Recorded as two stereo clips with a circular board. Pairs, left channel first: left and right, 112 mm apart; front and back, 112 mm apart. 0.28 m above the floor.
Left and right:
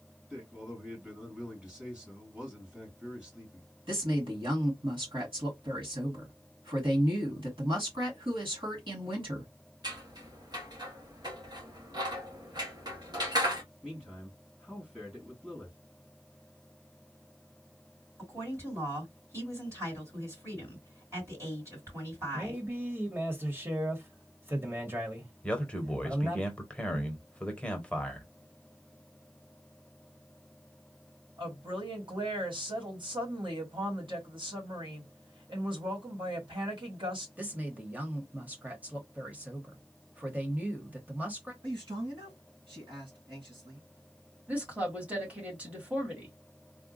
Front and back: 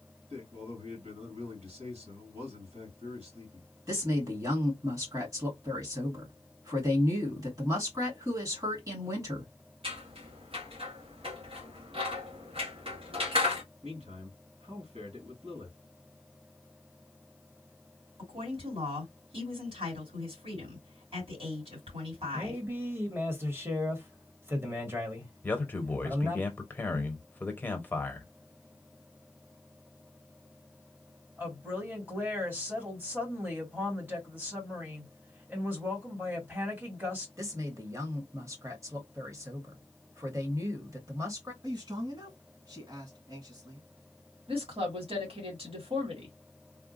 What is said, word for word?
Dick, although he had been unwilling to say so, was in fact very sleepy. This made the young muskrats look very sober, for they knew that the muskrat who is hurt in winter. Meantime, how fared it with Lilith? According to law, he was entitled to his freedom at the age of twenty-five. Maybe, Master Sheriff, said the man dryly. The other two boys began not... preparing for the campfire. A brilliant glare settled suddenly upon the deck of the submarine and was welcomed by a panicky gust. This made the young muskrats look very sober, for they knew that the muskrat... Are you strong enough? She asked anxiously. This club was dedicated to deformity.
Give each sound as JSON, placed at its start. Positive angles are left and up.
{"t": 0.3, "sound": "a man speaking", "azimuth_deg": -170, "distance_m": 2.5}
{"t": 3.9, "sound": "a woman speaking", "azimuth_deg": -125, "distance_m": 2.5}
{"t": 9.8, "sound": "scissors", "azimuth_deg": -145, "distance_m": 2.0}
{"t": 13.8, "sound": "a man speaking", "azimuth_deg": -170, "distance_m": 2.5}
{"t": 18.2, "sound": "a woman speaking", "azimuth_deg": -150, "distance_m": 3.0}
{"t": 22.3, "sound": "a man speaking", "azimuth_deg": -135, "distance_m": 1.1}
{"t": 25.4, "sound": "a man speaking", "azimuth_deg": 30, "distance_m": 0.9}
{"t": 31.4, "sound": "a woman speaking", "azimuth_deg": -110, "distance_m": 1.7}
{"t": 37.4, "sound": "a woman speaking", "azimuth_deg": -150, "distance_m": 1.1}
{"t": 41.6, "sound": "a man speaking", "azimuth_deg": -130, "distance_m": 2.5}
{"t": 44.5, "sound": "a woman speaking", "azimuth_deg": -165, "distance_m": 1.9}